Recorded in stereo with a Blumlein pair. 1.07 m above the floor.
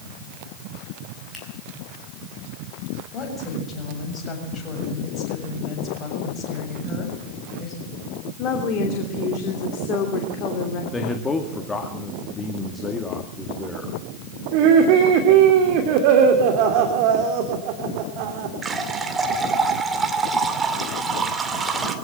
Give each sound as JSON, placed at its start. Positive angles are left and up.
{"t": 1.3, "sound": "a finger snap", "azimuth_deg": 10, "distance_m": 7.0}
{"t": 3.1, "sound": "a woman speaking", "azimuth_deg": 25, "distance_m": 7.0}
{"t": 8.4, "sound": "a woman speaking", "azimuth_deg": 35, "distance_m": 2.5}
{"t": 10.9, "sound": "a man speaking", "azimuth_deg": 15, "distance_m": 2.0}
{"t": 14.5, "sound": "laughter", "azimuth_deg": -45, "distance_m": 2.5}
{"t": 18.6, "sound": "a running tap", "azimuth_deg": -15, "distance_m": 2.5}